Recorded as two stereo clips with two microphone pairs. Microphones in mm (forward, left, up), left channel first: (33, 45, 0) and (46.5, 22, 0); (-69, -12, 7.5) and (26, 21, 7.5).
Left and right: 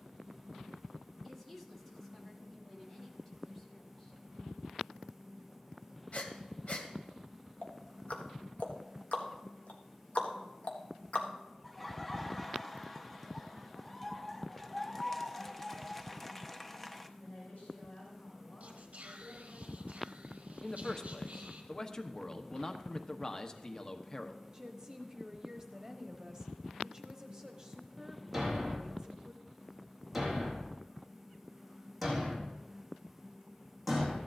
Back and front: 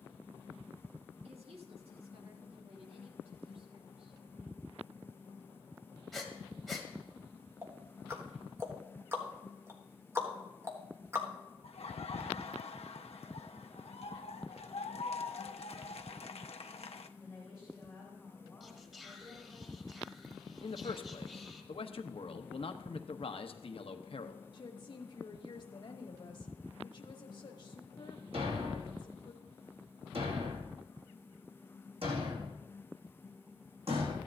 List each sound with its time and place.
1.2 s a woman speaking: 35° left, 1.6 m; by 4.2 s 40° left, 4 m
6.1 s breathing: 115° left, 1.8 m
7.6 s ticking: 85° left, 1.4 m
11.6 s laughter: 160° right, 0.9 m
17.2 s a woman speaking: 110° left, 4.5 m
18.6 s whispering: 60° right, 1.0 m
20.6 s a man speaking: straight behind, 0.9 m
24.5 s a woman speaking: 135° right, 1.1 m
28.3 s a thud: 20° left, 4 m